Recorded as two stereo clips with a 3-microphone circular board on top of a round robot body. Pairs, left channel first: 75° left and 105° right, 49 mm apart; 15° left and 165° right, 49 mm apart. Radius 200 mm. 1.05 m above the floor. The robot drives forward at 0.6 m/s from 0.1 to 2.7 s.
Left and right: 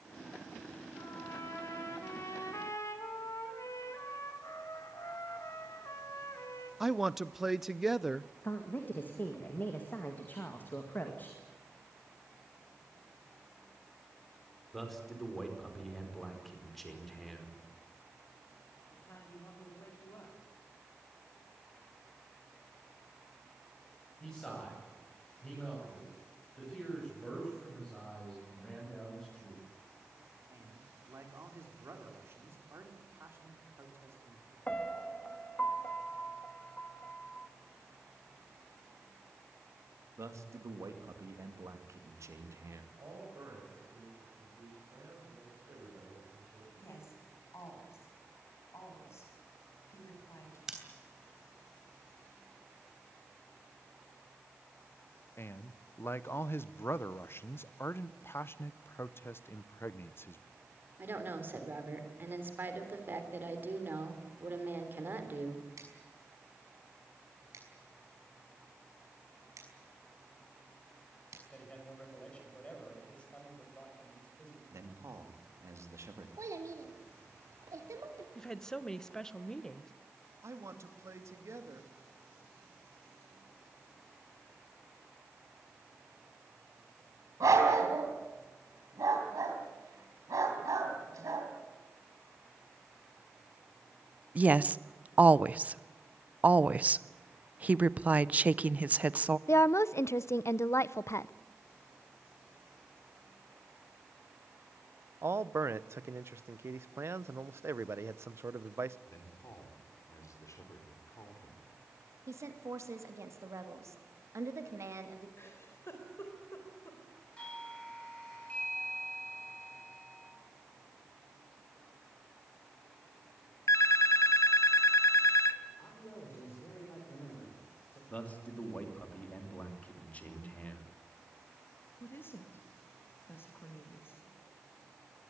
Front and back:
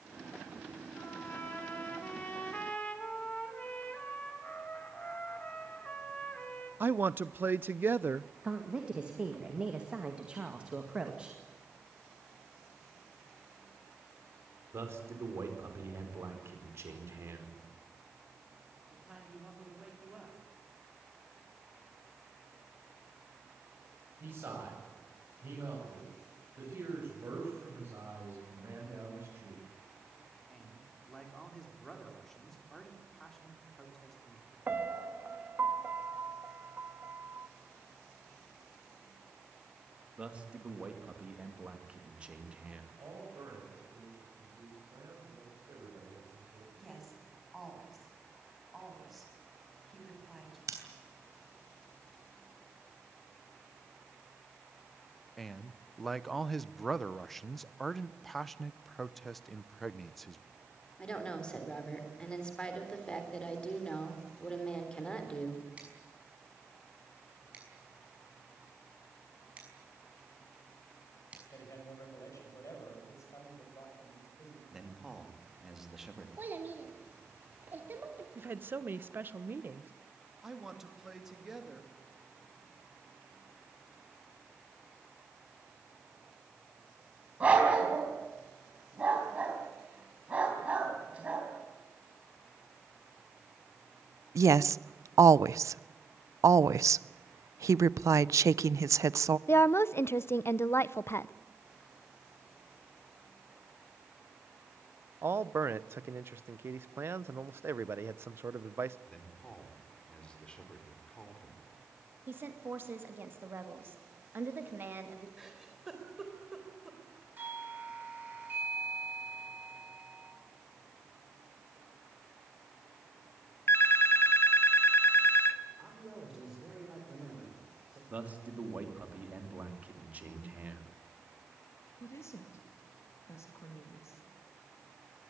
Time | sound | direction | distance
0.9 | a trumpet | 60° left | 3.5 m
6.8 | a man speaking | 175° left | 0.7 m
8.4 | a woman speaking | 125° left | 2 m
14.7 | a man speaking | 165° left | 5 m
18.9 | a man speaking | 115° left | 3.5 m
24.2 | a man speaking | 150° left | 7.5 m
30.5 | a man speaking | 70° right | 4 m
34.7 | a piano | 140° left | 1.1 m
40.2 | a man speaking | 95° right | 2.5 m
43.0 | a man speaking | 135° right | 6.5 m
46.8 | a woman speaking | 105° left | 8 m
50.7 | scissors | 175° left | 3 m
55.4 | a man speaking | 100° left | 1.0 m
61.0 | a woman speaking | 55° right | 3.5 m
65.8 | scissors | 100° right | 6 m
71.5 | a man speaking | 10° left | 7 m
74.7 | a man speaking | 80° right | 2.5 m
76.4 | a child speaking | 115° right | 3 m
78.3 | a woman speaking | 155° left | 1.4 m
80.4 | a man speaking | 85° right | 2.5 m
87.4 | a dog barking | 100° right | 3.5 m
94.3 | a woman speaking | 165° right | 0.5 m
99.5 | a woman speaking | 50° left | 0.6 m
105.2 | a man speaking | 130° right | 0.8 m
109.1 | a man speaking | 85° left | 4 m
112.3 | a woman speaking | 120° right | 3 m
115.4 | a giggle | 115° left | 4 m
117.4 | a doorbell | 145° left | 8 m
123.7 | a phone ringing | 55° left | 0.7 m
125.8 | a man speaking | 115° left | 4.5 m
128.1 | a man speaking | 135° left | 3 m
132.0 | a woman speaking | 35° left | 2.5 m